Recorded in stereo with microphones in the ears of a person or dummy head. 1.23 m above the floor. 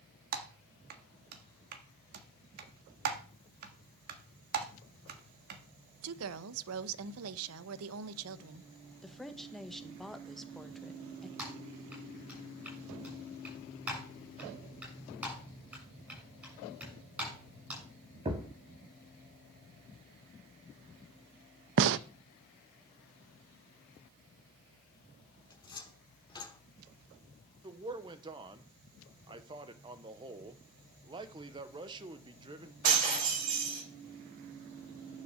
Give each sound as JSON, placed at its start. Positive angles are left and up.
{"t": 0.3, "sound": "typing on a keyboard", "side_deg": -50, "distance_m": 1.5}
{"t": 6.0, "sound": "a woman speaking", "side_deg": -80, "distance_m": 0.8}
{"t": 9.0, "sound": "a woman speaking", "side_deg": 0, "distance_m": 1.0}
{"t": 11.4, "sound": "typing on a keyboard", "side_deg": -5, "distance_m": 6.5}
{"t": 18.2, "sound": "a thud", "side_deg": -25, "distance_m": 1.6}
{"t": 21.8, "sound": "a gunshot", "side_deg": -60, "distance_m": 0.6}
{"t": 25.5, "sound": "a cupboard door", "side_deg": 20, "distance_m": 1.1}
{"t": 27.6, "sound": "a man speaking", "side_deg": -25, "distance_m": 0.9}
{"t": 32.8, "sound": "breaking glass", "side_deg": -45, "distance_m": 2.5}